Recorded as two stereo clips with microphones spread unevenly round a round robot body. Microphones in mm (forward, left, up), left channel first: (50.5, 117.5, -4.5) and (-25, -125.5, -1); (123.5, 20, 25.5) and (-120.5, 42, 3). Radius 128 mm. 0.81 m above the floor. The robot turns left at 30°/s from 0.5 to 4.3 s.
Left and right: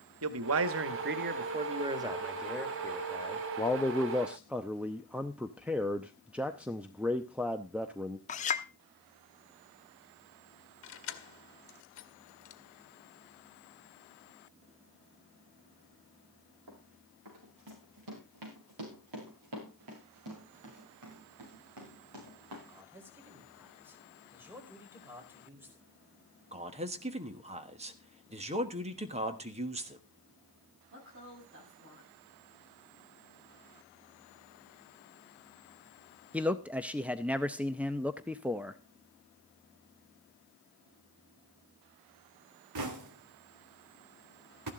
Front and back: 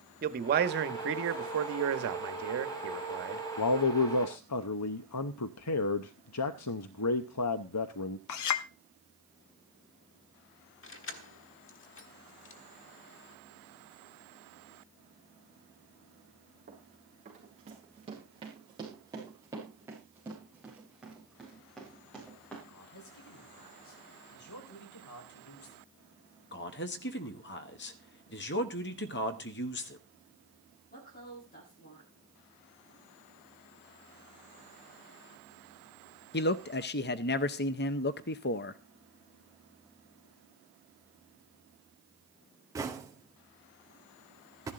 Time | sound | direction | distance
0.2 | a man speaking | 135° right | 1.2 m
3.6 | a man speaking | straight ahead | 0.6 m
8.3 | a clink | 10° left | 0.8 m
10.8 | keys jangling | 35° left | 1.5 m
16.7 | running footsteps | 125° right | 5.5 m
22.7 | a man speaking | 25° right | 4 m
26.5 | a man speaking | 45° right | 1.3 m
30.9 | a woman speaking | 65° right | 8 m
36.3 | a man speaking | 25° right | 0.5 m
42.8 | knocking | 110° right | 1.7 m